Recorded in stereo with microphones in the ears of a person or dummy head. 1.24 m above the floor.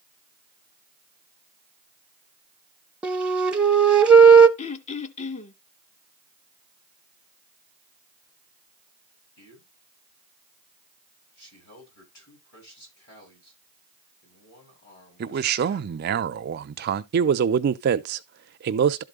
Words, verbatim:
Here, she held her two precious callies in one arm. It was so narrow on top. Here was a wooden fence, a most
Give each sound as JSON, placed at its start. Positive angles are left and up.
{"t": 3.0, "sound": "a flute", "side_deg": -10, "distance_m": 0.9}
{"t": 4.6, "sound": "throat clearing", "side_deg": 40, "distance_m": 1.0}
{"t": 9.4, "sound": "a man speaking", "side_deg": 60, "distance_m": 7.5}
{"t": 15.2, "sound": "a man speaking", "side_deg": -50, "distance_m": 0.7}
{"t": 17.1, "sound": "a man speaking", "side_deg": -55, "distance_m": 0.6}